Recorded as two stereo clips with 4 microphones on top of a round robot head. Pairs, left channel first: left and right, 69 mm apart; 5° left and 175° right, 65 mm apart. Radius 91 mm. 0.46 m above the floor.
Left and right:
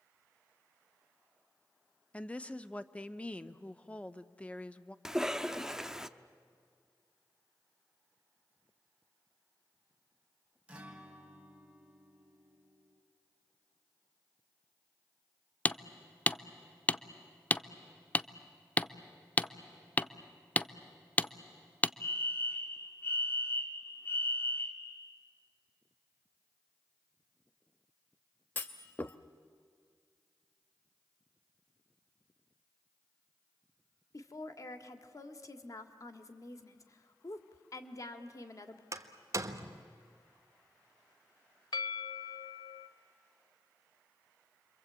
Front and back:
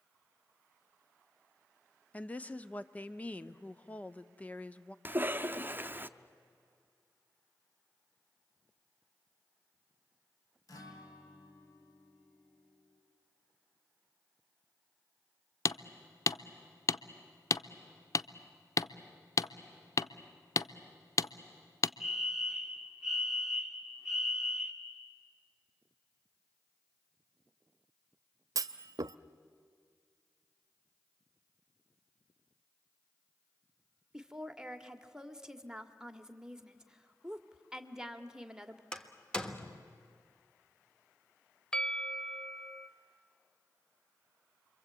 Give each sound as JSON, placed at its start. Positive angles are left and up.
{"t": 2.1, "sound": "a woman speaking", "azimuth_deg": 40, "distance_m": 0.9}
{"t": 5.0, "sound": "a cough", "azimuth_deg": -165, "distance_m": 0.9}
{"t": 10.7, "sound": "a guitar", "azimuth_deg": -15, "distance_m": 2.5}
{"t": 15.7, "sound": "hammering", "azimuth_deg": 25, "distance_m": 0.6}
{"t": 22.0, "sound": "a fire alarm", "azimuth_deg": 105, "distance_m": 2.0}
{"t": 28.6, "sound": "a clunk", "azimuth_deg": 155, "distance_m": 0.5}
{"t": 34.1, "sound": "a woman speaking", "azimuth_deg": 110, "distance_m": 1.6}
{"t": 38.9, "sound": "a door slam", "azimuth_deg": -65, "distance_m": 1.4}
{"t": 41.7, "sound": "a bell", "azimuth_deg": 85, "distance_m": 1.0}